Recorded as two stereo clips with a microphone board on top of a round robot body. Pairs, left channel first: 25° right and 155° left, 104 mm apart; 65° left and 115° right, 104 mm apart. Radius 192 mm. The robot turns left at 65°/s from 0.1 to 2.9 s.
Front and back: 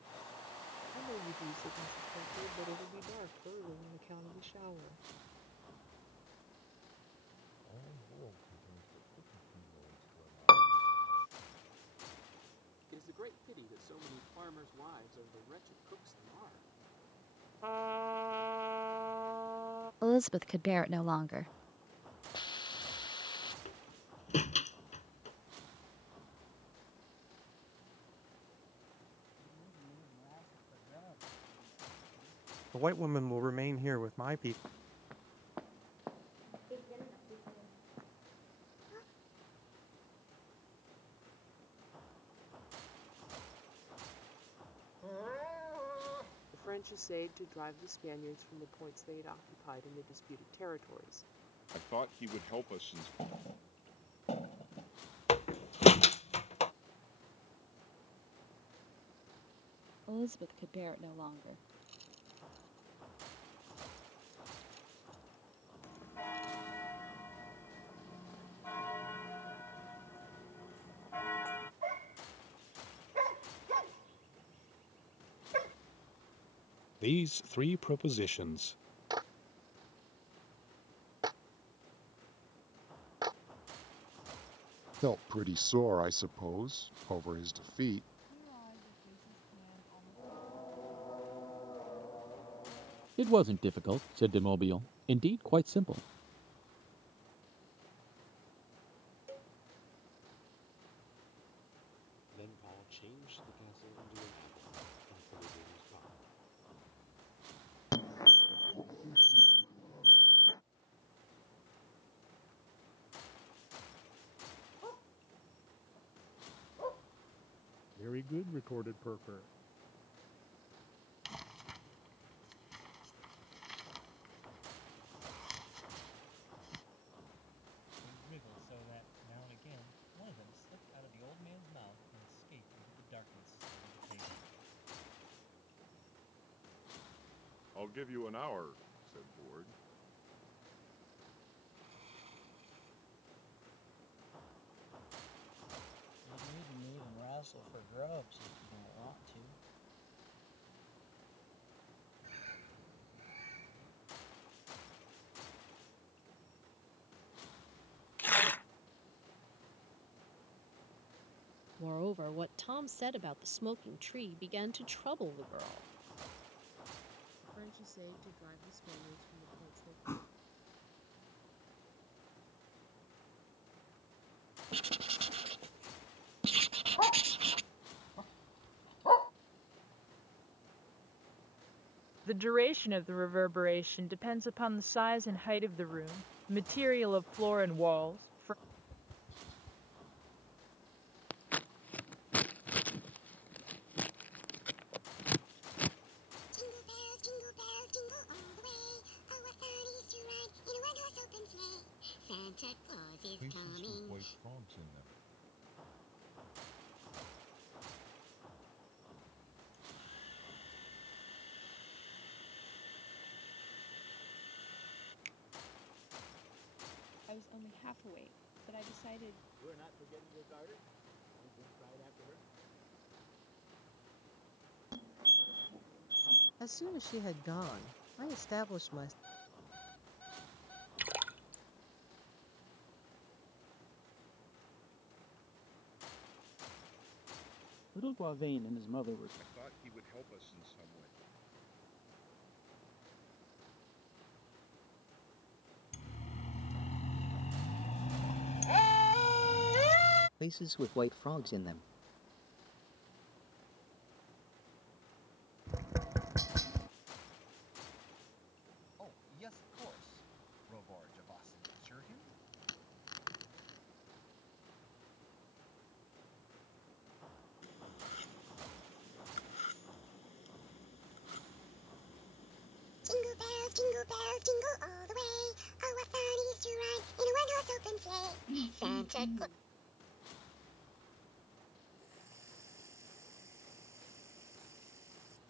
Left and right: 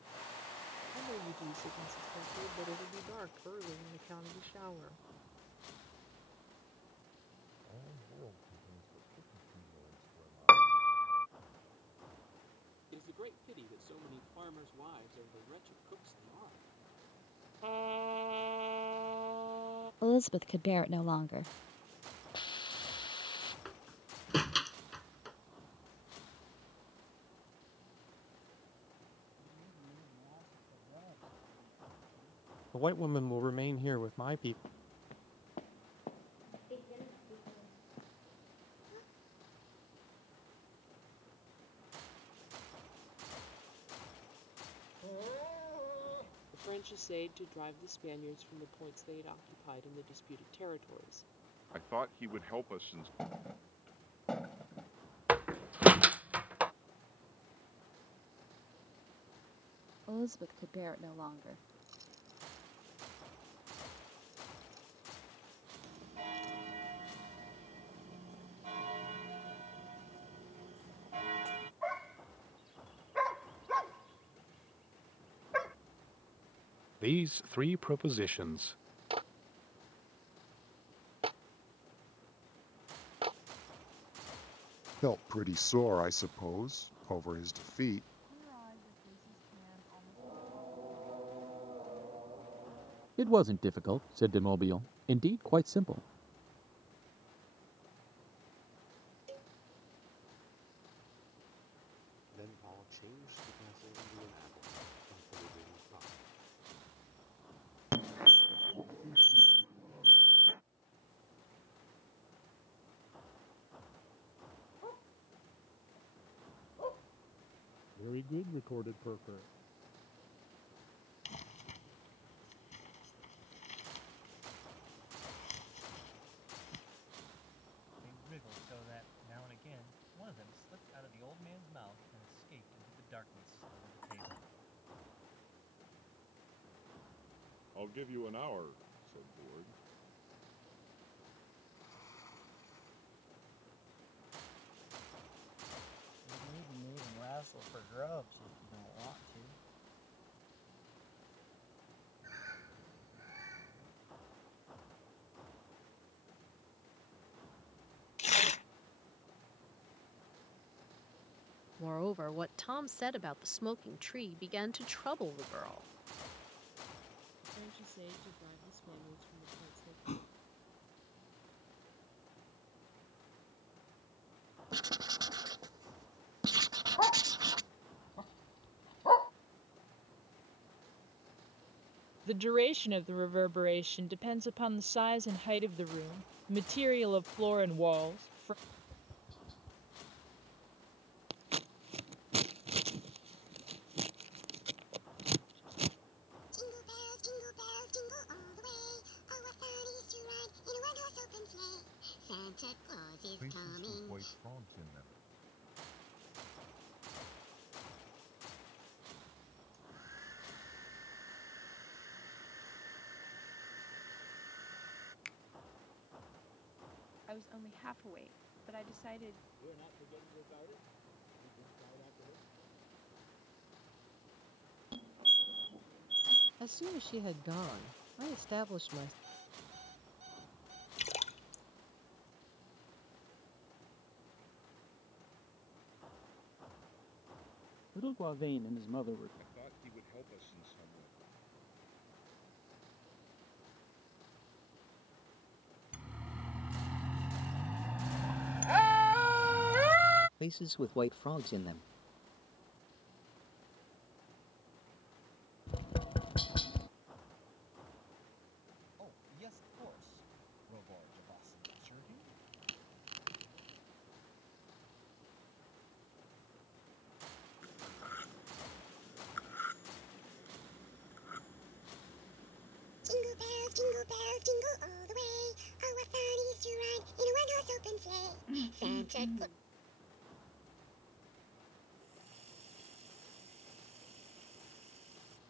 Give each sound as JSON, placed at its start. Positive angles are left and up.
{"t": 0.9, "sound": "a woman speaking", "azimuth_deg": -60}
{"t": 7.7, "sound": "a man speaking", "azimuth_deg": -60}
{"t": 10.5, "sound": "a piano", "azimuth_deg": -5}
{"t": 12.9, "sound": "a man speaking", "azimuth_deg": -150}
{"t": 17.6, "sound": "a trumpet", "azimuth_deg": -135}
{"t": 20.0, "sound": "a woman speaking", "azimuth_deg": 75}
{"t": 22.3, "sound": "a hiss", "azimuth_deg": 25}
{"t": 23.6, "sound": "a door slam", "azimuth_deg": -20}
{"t": 29.4, "sound": "a man speaking", "azimuth_deg": -90}
{"t": 32.7, "sound": "a man speaking", "azimuth_deg": 95}
{"t": 34.6, "sound": "footsteps", "azimuth_deg": 75}
{"t": 38.9, "sound": "a gasp", "azimuth_deg": 45}
{"t": 45.0, "sound": "crying", "azimuth_deg": 65}
{"t": 46.5, "sound": "a woman speaking", "azimuth_deg": 45}
{"t": 51.7, "sound": "a man speaking", "azimuth_deg": -35}
{"t": 53.2, "sound": "a thud", "azimuth_deg": -15}
{"t": 55.3, "sound": "a door slam", "azimuth_deg": -35}
{"t": 60.1, "sound": "a woman speaking", "azimuth_deg": -170}
{"t": 61.7, "sound": "a pop", "azimuth_deg": -175}
{"t": 65.8, "sound": "a bell", "azimuth_deg": -95}
{"t": 71.8, "sound": "a dog barking", "azimuth_deg": 160}
{"t": 77.0, "sound": "a man speaking", "azimuth_deg": -35}
{"t": 79.1, "sound": "a clap", "azimuth_deg": -150}
{"t": 85.0, "sound": "a man speaking", "azimuth_deg": 120}
{"t": 88.2, "sound": "a woman speaking", "azimuth_deg": -50}
{"t": 90.0, "sound": "singing", "azimuth_deg": -80}
{"t": 93.2, "sound": "a man speaking", "azimuth_deg": -170}
{"t": 99.3, "sound": "a cowbell", "azimuth_deg": -130}
{"t": 102.3, "sound": "a man speaking", "azimuth_deg": -50}
{"t": 107.9, "sound": "a fire alarm", "azimuth_deg": -55}
{"t": 114.8, "sound": "a dog barking", "azimuth_deg": 35}
{"t": 118.0, "sound": "a man speaking", "azimuth_deg": 50}
{"t": 121.2, "sound": "crumpling", "azimuth_deg": 70}
{"t": 128.0, "sound": "a man speaking", "azimuth_deg": -30}
{"t": 134.0, "sound": "dishes clattering", "azimuth_deg": 140}
{"t": 137.8, "sound": "a man speaking", "azimuth_deg": -115}
{"t": 141.7, "sound": "a sliding door", "azimuth_deg": 130}
{"t": 146.2, "sound": "a man speaking", "azimuth_deg": -5}
{"t": 152.2, "sound": "a bird", "azimuth_deg": -175}
{"t": 158.2, "sound": "tearing paper", "azimuth_deg": 50}
{"t": 161.8, "sound": "a woman speaking", "azimuth_deg": 165}
{"t": 167.4, "sound": "a woman speaking", "azimuth_deg": -145}
{"t": 170.1, "sound": "a thud", "azimuth_deg": 45}
{"t": 174.7, "sound": "writing", "azimuth_deg": -170}
{"t": 177.0, "sound": "a dog barking", "azimuth_deg": 20}
{"t": 182.3, "sound": "a woman speaking", "azimuth_deg": -130}
{"t": 188.6, "sound": "tapping", "azimuth_deg": -20}
{"t": 191.3, "sound": "scissors", "azimuth_deg": -95}
{"t": 196.5, "sound": "singing", "azimuth_deg": 15}
{"t": 203.4, "sound": "a man speaking", "azimuth_deg": 180}
{"t": 209.7, "sound": "a hair dryer", "azimuth_deg": -50}
{"t": 215.2, "sound": "a finger snap", "azimuth_deg": 150}
{"t": 217.3, "sound": "a woman speaking", "azimuth_deg": -30}
{"t": 219.6, "sound": "a man speaking", "azimuth_deg": 80}
{"t": 224.9, "sound": "a fire alarm", "azimuth_deg": -145}
{"t": 226.6, "sound": "a woman speaking", "azimuth_deg": -75}
{"t": 229.2, "sound": "an alarm clock", "azimuth_deg": -100}
{"t": 231.0, "sound": "a splash", "azimuth_deg": 85}
{"t": 237.9, "sound": "a man speaking", "azimuth_deg": 20}
{"t": 239.4, "sound": "a man speaking", "azimuth_deg": 65}
{"t": 245.9, "sound": "a siren", "azimuth_deg": -35}
{"t": 250.4, "sound": "a man speaking", "azimuth_deg": 25}
{"t": 255.7, "sound": "tapping", "azimuth_deg": 100}
{"t": 259.0, "sound": "a man speaking", "azimuth_deg": -105}
{"t": 261.6, "sound": "a crack", "azimuth_deg": -75}
{"t": 267.6, "sound": "cutlery clinking", "azimuth_deg": -5}
{"t": 273.0, "sound": "singing", "azimuth_deg": -115}
{"t": 278.5, "sound": "throat clearing", "azimuth_deg": -20}
{"t": 282.0, "sound": "a running tap", "azimuth_deg": -135}